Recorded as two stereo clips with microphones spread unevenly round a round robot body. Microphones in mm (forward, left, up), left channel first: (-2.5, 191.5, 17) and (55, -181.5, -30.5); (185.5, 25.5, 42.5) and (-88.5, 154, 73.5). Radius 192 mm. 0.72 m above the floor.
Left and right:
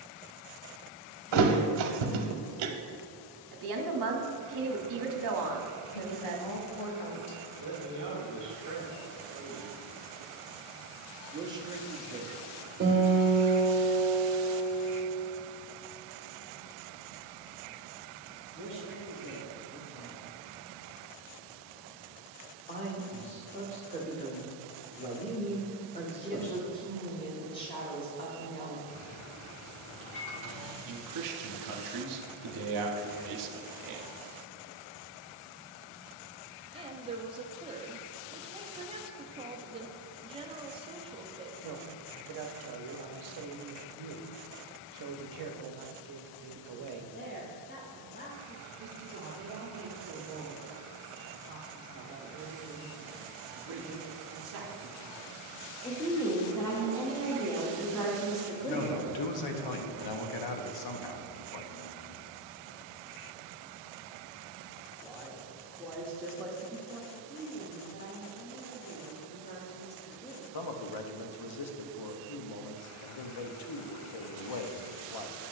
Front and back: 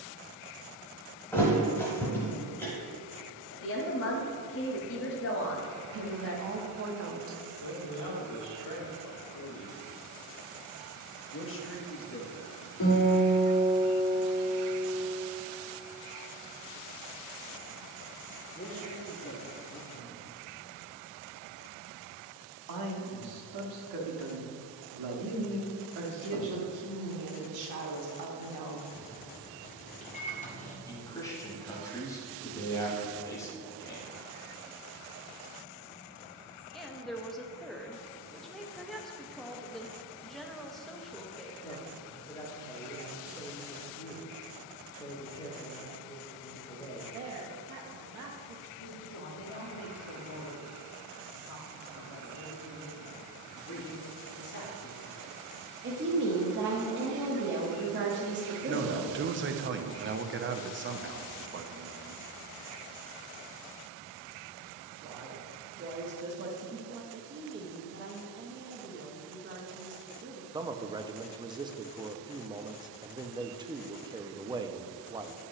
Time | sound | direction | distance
1.3 | a thud | 110° right | 0.8 m
3.5 | a woman speaking | 65° right | 1.3 m
5.8 | a woman speaking | 110° left | 1.1 m
7.6 | a man speaking | 25° right | 1.8 m
11.3 | a man speaking | 10° right | 1.0 m
12.8 | a guitar | 15° right | 2 m
18.5 | a man speaking | 35° left | 2 m
22.7 | a man speaking | 175° left | 1.4 m
26.1 | a woman speaking | straight behind | 1.4 m
28.9 | a microwave | 40° left | 1.8 m
30.9 | a man speaking | 100° right | 1.0 m
36.7 | a woman speaking | 95° right | 0.5 m
41.6 | a man speaking | 100° right | 0.8 m
47.1 | a woman speaking | 170° left | 1.0 m
48.8 | a woman speaking | 20° right | 1.5 m
53.5 | a man speaking | 65° right | 1.4 m
55.8 | a woman speaking | 175° right | 1.0 m
58.7 | a man speaking | 105° left | 0.8 m
65.0 | a man speaking | 165° right | 0.9 m
67.1 | a woman speaking | 150° left | 1.1 m
70.5 | a man speaking | 75° left | 0.7 m